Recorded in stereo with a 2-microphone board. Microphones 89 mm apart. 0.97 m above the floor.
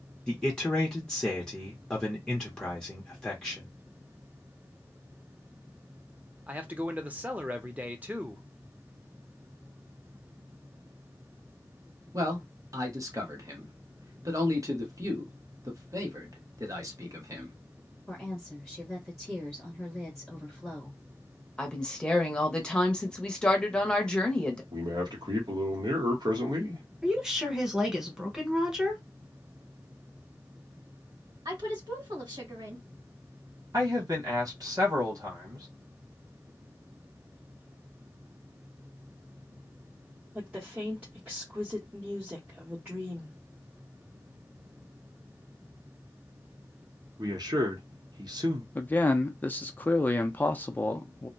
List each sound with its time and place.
0.3 s a man speaking: 5° left (ahead or behind), 0.8 m
6.5 s a man speaking: 15° right (ahead or behind), 0.6 m
12.1 s a man speaking: 40° right (ahead or behind), 0.9 m
18.1 s a woman speaking: 5° left (ahead or behind), 1.1 m
21.6 s a woman speaking: 10° left (ahead or behind), 0.7 m
24.7 s a man speaking: 55° right (ahead or behind), 1.0 m
27.0 s a woman speaking: 5° right (ahead or behind), 1.0 m
31.4 s a woman speaking: 55° right (ahead or behind), 1.5 m
33.7 s a man speaking: 45° right (ahead or behind), 1.1 m
40.4 s a woman speaking: 15° right (ahead or behind), 1.1 m
47.2 s a man speaking: 50° right (ahead or behind), 0.6 m
48.8 s a man speaking: 20° left (ahead or behind), 0.5 m